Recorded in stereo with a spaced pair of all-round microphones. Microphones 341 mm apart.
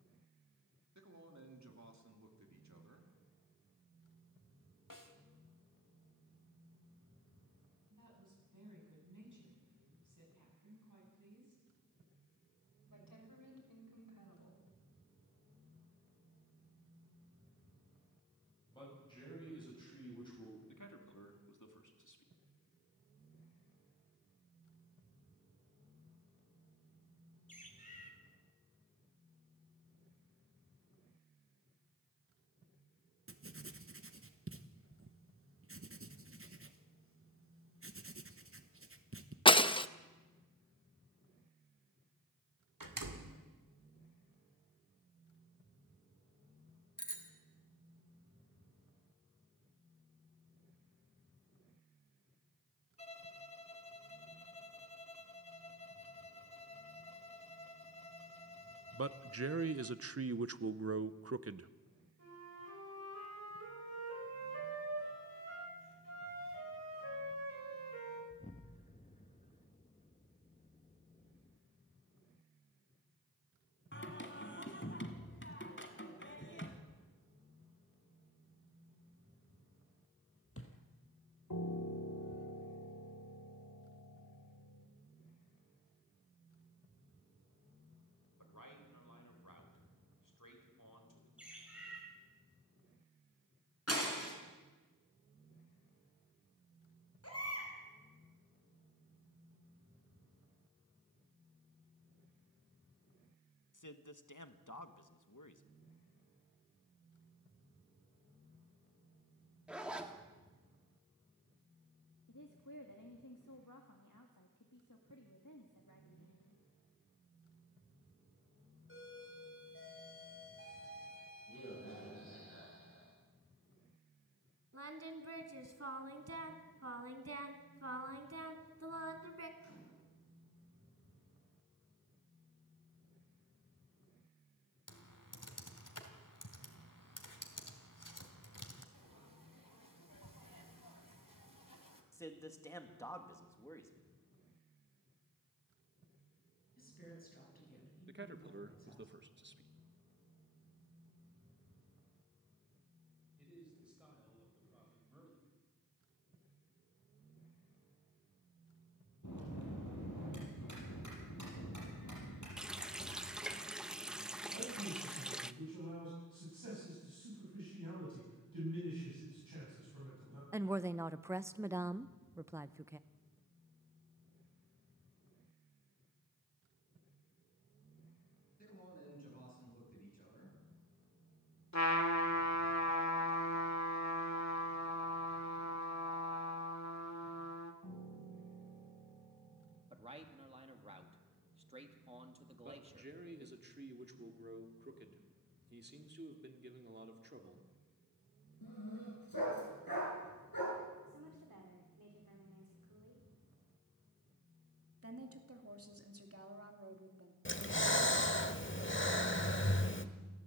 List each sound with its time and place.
0.9 s a man speaking: 55° right (ahead or behind), 2.5 m
4.9 s a snare drum: 70° left (ahead or behind), 2 m
7.9 s a woman speaking: 60° right (ahead or behind), 8.5 m
12.9 s a woman speaking: 75° left (ahead or behind), 6 m
18.7 s a man speaking: 15° left (ahead or behind), 7.5 m
20.7 s a man speaking: 60° left (ahead or behind), 2.5 m
27.5 s a bird: 20° left (ahead or behind), 1.9 m
33.3 s writing: 40° right (ahead or behind), 1.0 m
39.5 s breaking glass: 15° left (ahead or behind), 0.5 m
42.8 s a door slam: 75° right (ahead or behind), 2 m
47.0 s a bicycle bell: 65° left (ahead or behind), 2.5 m
53.0 s a violin: 20° left (ahead or behind), 1.3 m
58.9 s a man speaking: 45° right (ahead or behind), 0.6 m
62.2 s a flute: 50° right (ahead or behind), 5.5 m
68.3 s an explosion: 20° left (ahead or behind), 0.6 m
73.9 s singing: 35° left (ahead or behind), 1.8 m
76.9 s a thud: 40° left (ahead or behind), 2.0 m
81.5 s a piano: 70° left (ahead or behind), 1.7 m
88.4 s a man speaking: 65° left (ahead or behind), 4.5 m
91.4 s a bird: 5° right (ahead or behind), 5.5 m
93.9 s breaking glass: 45° left (ahead or behind), 5 m
97.2 s a baby crying: 45° left (ahead or behind), 5.5 m
103.7 s a man speaking: 60° left (ahead or behind), 1.2 m
109.7 s a zipper: 5° right (ahead or behind), 1.8 m
112.3 s a woman speaking: 60° left (ahead or behind), 1.8 m
118.9 s a doorbell: 40° left (ahead or behind), 8 m
124.7 s singing: 45° right (ahead or behind), 1.7 m
129.6 s a microwave: 40° left (ahead or behind), 6 m
134.9 s typing on a keyboard: 65° left (ahead or behind), 2 m
138.9 s frying: 70° left (ahead or behind), 2 m
142.1 s a man speaking: 10° left (ahead or behind), 2 m
146.8 s a woman speaking: 25° left (ahead or behind), 7 m
148.1 s a man speaking: 30° right (ahead or behind), 1.2 m
153.4 s a man speaking: 5° right (ahead or behind), 6.5 m
159.2 s a bell: 55° left (ahead or behind), 6.5 m
162.6 s a running tap: centre (ahead or behind), 0.5 m
164.5 s a man speaking: 85° right, 6 m
170.5 s a woman speaking: 10° right (ahead or behind), 0.6 m
178.6 s a man speaking: 25° left (ahead or behind), 9.5 m
181.7 s a trumpet: 50° left (ahead or behind), 1.9 m
187.8 s a piano: 80° left, 6 m
189.9 s a man speaking: 20° right (ahead or behind), 1.9 m
192.6 s a man speaking: 30° right (ahead or behind), 2 m
198.6 s a dog barking: 85° left, 8.5 m
201.1 s a woman speaking: 75° right (ahead or behind), 2.5 m
205.0 s a woman speaking: 45° right (ahead or behind), 2.5 m
207.4 s breathing: 35° left (ahead or behind), 1.0 m